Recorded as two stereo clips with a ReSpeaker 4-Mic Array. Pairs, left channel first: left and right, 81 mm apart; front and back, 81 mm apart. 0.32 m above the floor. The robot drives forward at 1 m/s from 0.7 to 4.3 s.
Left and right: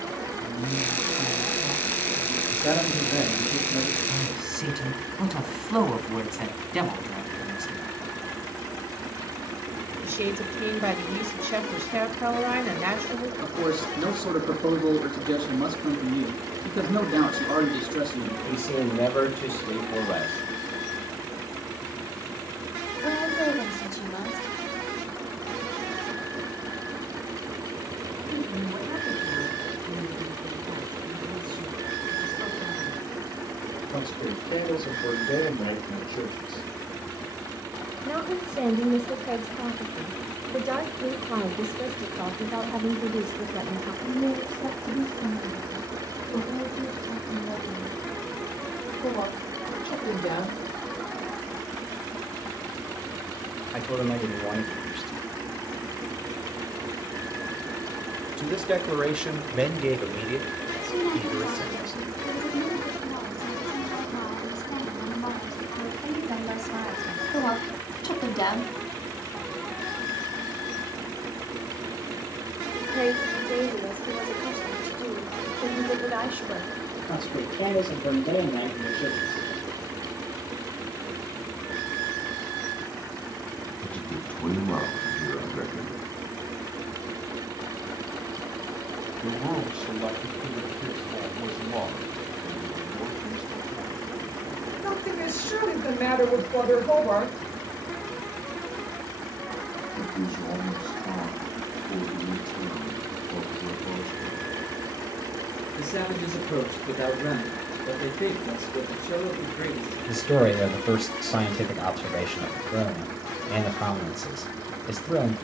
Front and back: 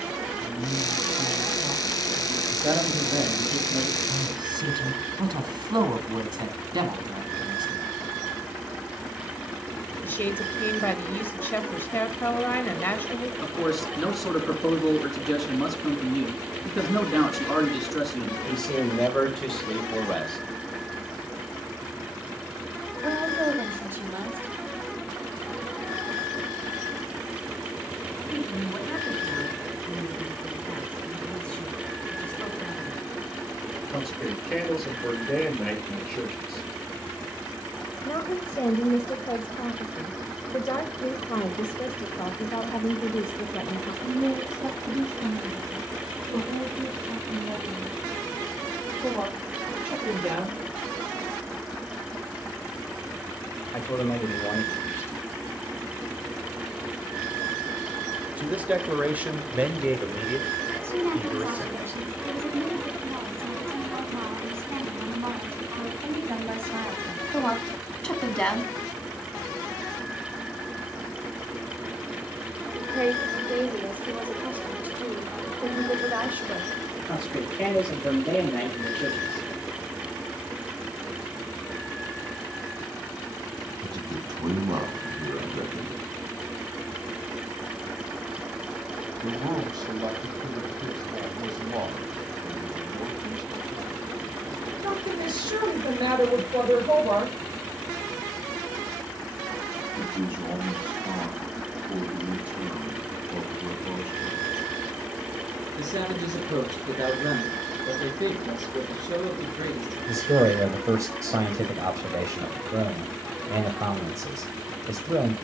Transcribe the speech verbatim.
Sekarang juga thinking what a flow of words that devil dragged into. The shades obtained by the use of Scheffler's hair color line are naturally... Of course, no sort of proposal or suggestion must come from you, because no doubt she already distresses you. You seem never to sleep or rest. Well, no one since you must. What happened now? Consecrate candles and burn day and night in the churches. Notwithstanding Mister Craig's prophecy, the dark blue cloud dispersed itself without having produced the threatened effect. You may expect to do something from all the attacking weapons. Go on, check them down. I told him I didn't want it first. To this declaration, men gave immediate, eager assent. Go on, track them down. He prayed daily as he was accustomed to do when he lived with Ashworth. Consecrate candles and burn day and night in the churches. Between love here on record. The room selected for the pitfall was large. Something is surely the matter with Brother Hobart. It is almost time for the return of the husband. The savages approached without running, but they faced us with a show of the greatest. The story of the first scientific observation of the corona and the prominences is thrilling.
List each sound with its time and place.
0.4 s a man speaking: 95° left, 7 m; by 2.4 s 110° left, 7.5 m
2.5 s a man speaking: 140° left, 1.8 m; by 4.0 s 160° left, 3 m
4.1 s a man speaking: 170° right, 2 m
10.0 s a woman speaking: 50° right, 1.3 m
13.4 s a man speaking: 90° right, 3 m
18.5 s a man speaking: 80° left, 1.5 m
23.0 s a woman speaking: 125° left, 1.7 m
28.2 s a woman speaking: 70° right, 3 m
33.9 s a man speaking: 95° left, 6 m
38.0 s a woman speaking: 25° right, 1.1 m
44.0 s a woman speaking: 130° left, 6 m
49.0 s a woman speaking: 105° left, 6.5 m
53.7 s a man speaking: 5° right, 1.3 m
58.4 s a man speaking: 145° right, 1.4 m
60.8 s a woman speaking: 120° left, 2.5 m
66.0 s a woman speaking: 125° right, 3 m
67.3 s a woman speaking: 80° left, 2.5 m
72.8 s a woman speaking: 135° right, 1.5 m
77.0 s a man speaking: 100° left, 6 m
83.8 s a man speaking: 160° left, 3.5 m
89.2 s a man speaking: 165° right, 2.5 m
94.8 s a woman speaking: 150° left, 5.5 m
100.0 s a man speaking: 110° left, 6 m
105.8 s a man speaking: 145° left, 5 m
110.1 s a man speaking: straight behind, 1.4 m